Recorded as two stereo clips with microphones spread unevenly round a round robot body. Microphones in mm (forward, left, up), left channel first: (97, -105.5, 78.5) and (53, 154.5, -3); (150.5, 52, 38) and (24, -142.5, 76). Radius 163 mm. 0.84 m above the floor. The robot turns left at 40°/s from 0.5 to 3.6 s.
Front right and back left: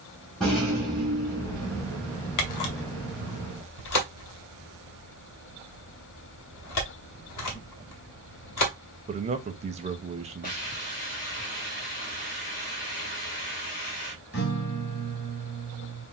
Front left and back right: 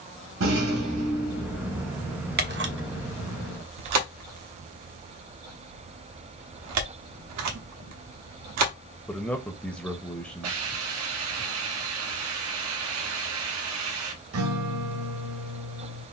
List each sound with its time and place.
0.4 s a rattle: 170° right, 1.4 m; by 1.9 s 130° left, 1.4 m
2.4 s a camera shutter: 75° right, 1.0 m; by 8.7 s 120° right, 1.0 m
9.1 s a man speaking: 130° left, 0.7 m
10.4 s a hiss: 150° right, 1.4 m
14.3 s a guitar: 145° right, 1.1 m